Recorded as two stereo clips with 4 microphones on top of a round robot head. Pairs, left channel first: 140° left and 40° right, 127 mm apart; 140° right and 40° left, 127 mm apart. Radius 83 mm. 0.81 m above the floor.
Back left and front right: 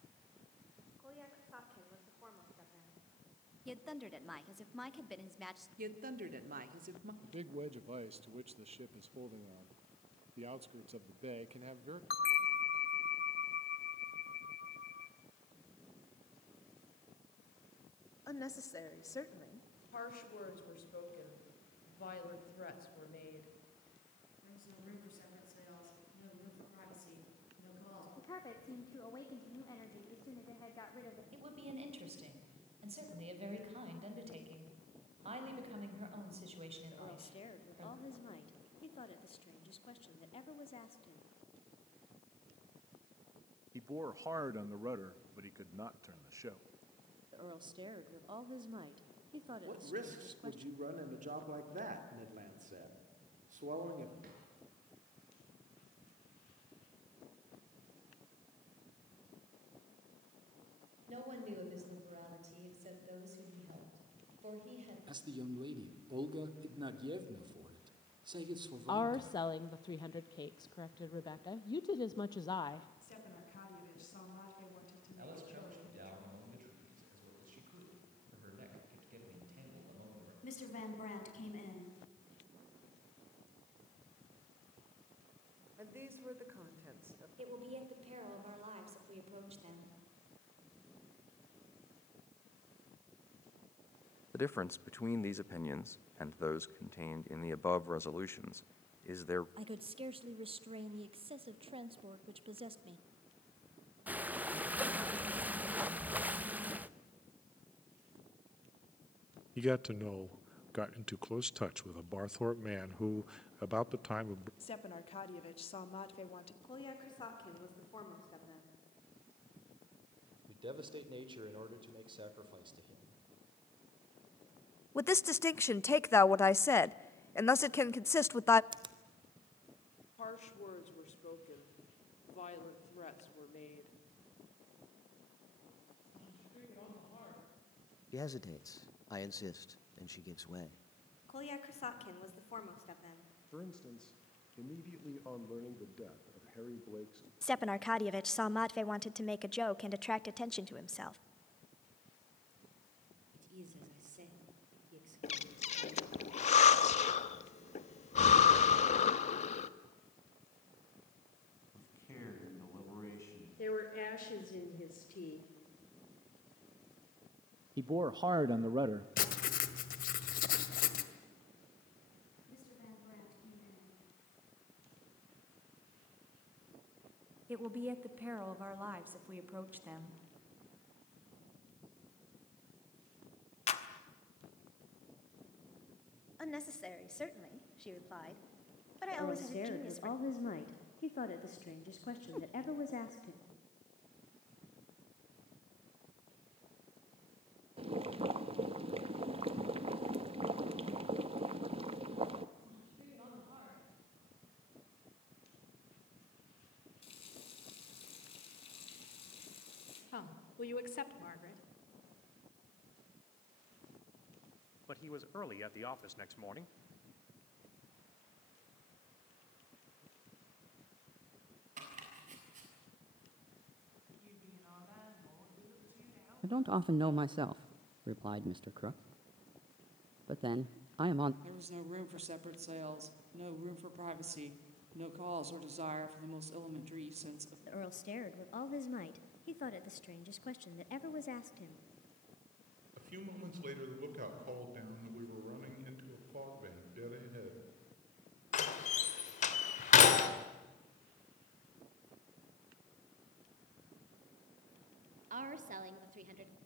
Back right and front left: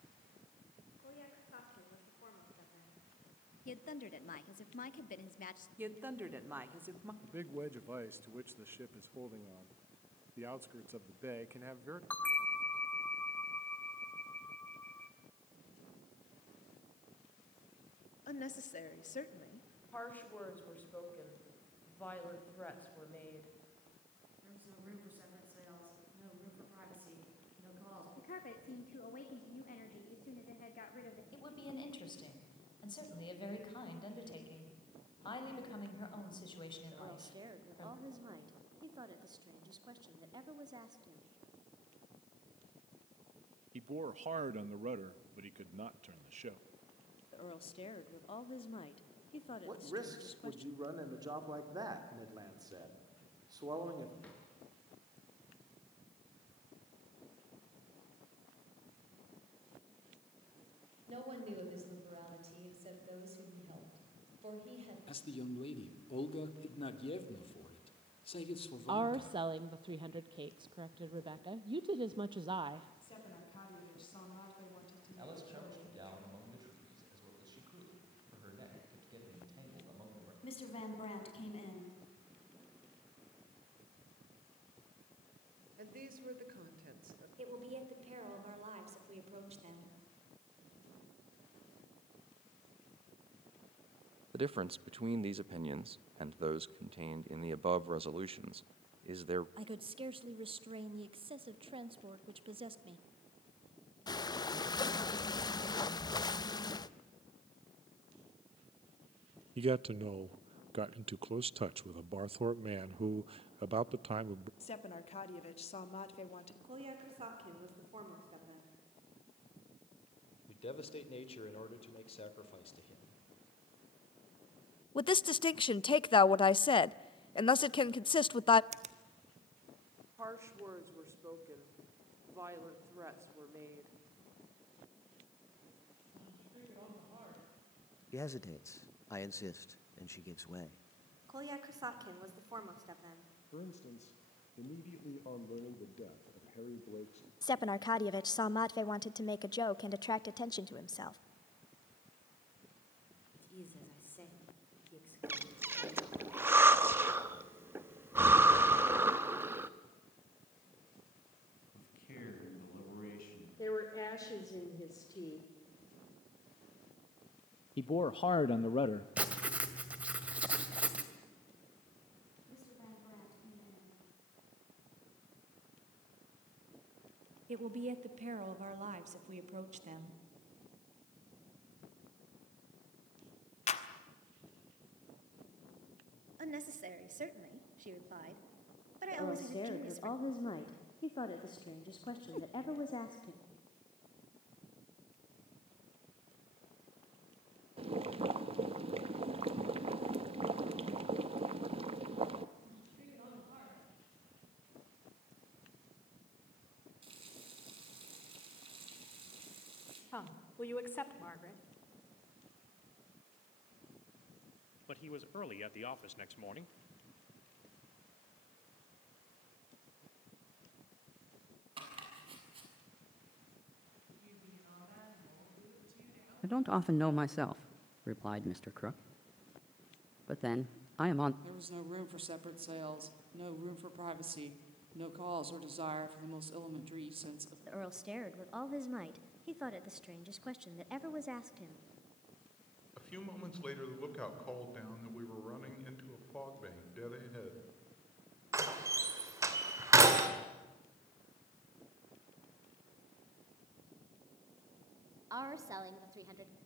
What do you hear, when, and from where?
1.0 s a woman speaking: 125° right, 3 m
3.6 s a woman speaking: 130° right, 1.5 m
5.8 s a woman speaking: 35° right, 2 m
7.2 s a man speaking: 30° right, 1.1 m
12.1 s a bell: 145° left, 0.8 m
18.3 s a woman speaking: 155° right, 1.9 m
19.9 s a woman speaking: 140° left, 4.5 m
24.4 s a woman speaking: 115° left, 9.5 m
28.2 s a woman speaking: 155° right, 2.5 m
31.3 s a woman speaking: 85° right, 5.5 m
36.9 s a woman speaking: 100° left, 2.5 m
43.7 s a man speaking: 25° left, 0.9 m
47.3 s a woman speaking: 95° right, 1.7 m
49.6 s a man speaking: 20° right, 3 m
54.2 s a drawer: 60° right, 6.5 m
61.1 s a woman speaking: 5° right, 5.5 m
65.1 s a man speaking: 95° right, 2.5 m
68.9 s a woman speaking: 85° left, 0.9 m
73.0 s a woman speaking: 165° left, 8 m
75.2 s a man speaking: 20° right, 5 m
80.4 s a woman speaking: 175° left, 6 m
85.8 s a woman speaking: 35° left, 3 m
87.4 s a woman speaking: straight ahead, 4 m
94.3 s a man speaking: 75° left, 0.6 m
99.6 s a woman speaking: straight ahead, 1.6 m
104.1 s breathing: 110° right, 1.0 m
109.6 s a man speaking: 45° left, 0.5 m
114.6 s a woman speaking: straight behind, 1.9 m
116.6 s a woman speaking: 85° left, 3 m
120.5 s a man speaking: 95° right, 2.5 m
125.0 s a woman speaking: 160° right, 0.6 m
128.7 s a finger snap: 10° left, 1.4 m
130.2 s a woman speaking: 110° left, 2.5 m
136.0 s a woman speaking: 95° left, 6 m
138.1 s a man speaking: 175° left, 0.8 m
141.3 s a woman speaking: 100° left, 3 m
143.5 s a man speaking: 135° right, 1.5 m
147.4 s a woman speaking: 140° right, 0.8 m
153.3 s a woman speaking: 65° right, 3.5 m
155.2 s breathing: 110° left, 1.2 m
161.7 s a man speaking: 150° right, 6 m
163.6 s a woman speaking: 155° left, 2.5 m
167.8 s a man speaking: 95° right, 0.7 m
169.2 s writing: 120° left, 1.9 m
172.5 s a woman speaking: 150° left, 7.5 m
177.5 s a woman speaking: 35° left, 1.9 m
183.7 s a clap: straight behind, 1.6 m
186.4 s a woman speaking: 55° left, 2 m
189.1 s a woman speaking: 165° left, 1.8 m
192.3 s a cat meowing: 145° right, 0.5 m
197.8 s boiling: straight ahead, 1.1 m
202.6 s a woman speaking: 10° left, 6.5 m
207.0 s a running tap: 90° left, 5.5 m
210.1 s a woman speaking: 145° left, 2.5 m
214.9 s a man speaking: 160° right, 1.0 m
221.8 s chopping: 10° right, 7 m
224.2 s a woman speaking: 35° left, 7 m
226.4 s a man speaking: 45° right, 0.6 m
231.4 s a woman speaking: 5° right, 2 m
237.7 s a woman speaking: 125° left, 1.3 m
243.0 s a man speaking: 55° right, 4.5 m
248.5 s a door slam: 110° left, 2.5 m
255.3 s a woman speaking: 25° right, 2 m